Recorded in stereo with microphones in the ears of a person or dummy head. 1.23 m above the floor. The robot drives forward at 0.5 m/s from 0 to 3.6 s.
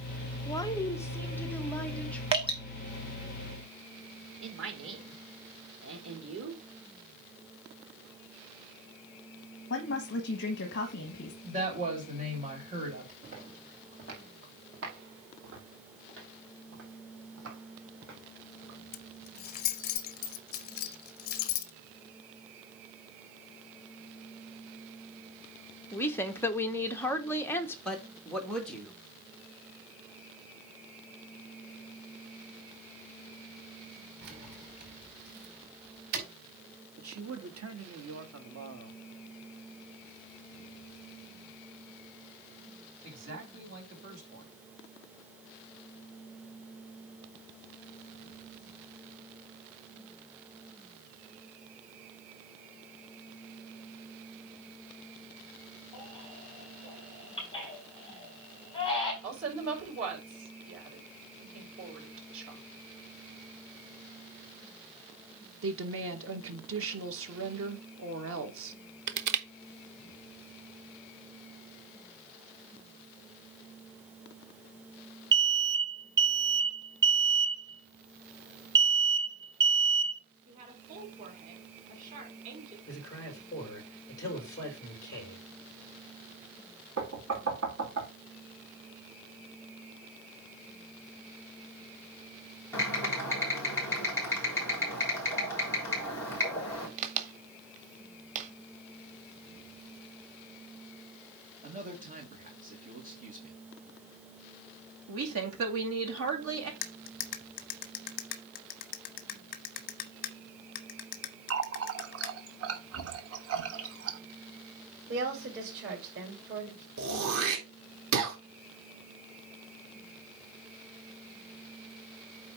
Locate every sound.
0.5 s a woman speaking: 25° left (ahead or behind), 0.7 m; by 2.2 s 10° left (ahead or behind), 1.6 m
2.3 s dripping: 20° right (ahead or behind), 1.3 m
4.4 s a man speaking: 75° right (ahead or behind), 3 m
9.7 s a woman speaking: 60° left (ahead or behind), 1.1 m
11.4 s a woman speaking: 35° right (ahead or behind), 2.5 m
13.2 s footsteps: 40° right (ahead or behind), 2.5 m; by 18.8 s 60° right (ahead or behind), 4 m
18.9 s keys jangling: 50° left (ahead or behind), 0.9 m
25.9 s a woman speaking: 15° left (ahead or behind), 1.0 m
27.9 s a man speaking: 10° left (ahead or behind), 1.8 m
34.2 s keys jangling: 75° right (ahead or behind), 5 m
37.0 s a man speaking: 85° right, 1.7 m
43.0 s a man speaking: 70° right (ahead or behind), 3 m
55.9 s a baby crying: 30° left (ahead or behind), 3.5 m
59.2 s a woman speaking: 80° right, 4.5 m
65.6 s a woman speaking: 70° right (ahead or behind), 1.7 m
69.1 s crushing: 65° right (ahead or behind), 0.9 m
75.3 s an alarm: 20° right (ahead or behind), 0.5 m
80.5 s a woman speaking: 50° right (ahead or behind), 3.5 m
82.9 s a man speaking: 20° left (ahead or behind), 4 m
87.0 s knocking: 70° right (ahead or behind), 2.5 m
92.7 s typing on a keyboard: 20° left (ahead or behind), 3.5 m
97.0 s a crack: 50° right (ahead or behind), 1.6 m
101.6 s a man speaking: 35° right (ahead or behind), 1.5 m
105.1 s a woman speaking: 70° right (ahead or behind), 2.5 m
106.8 s cutlery clinking: 55° left (ahead or behind), 1.0 m
111.5 s a running tap: 75° right (ahead or behind), 1.2 m
115.1 s a woman speaking: 75° right (ahead or behind), 4 m
117.0 s throat clearing: 80° right, 2.5 m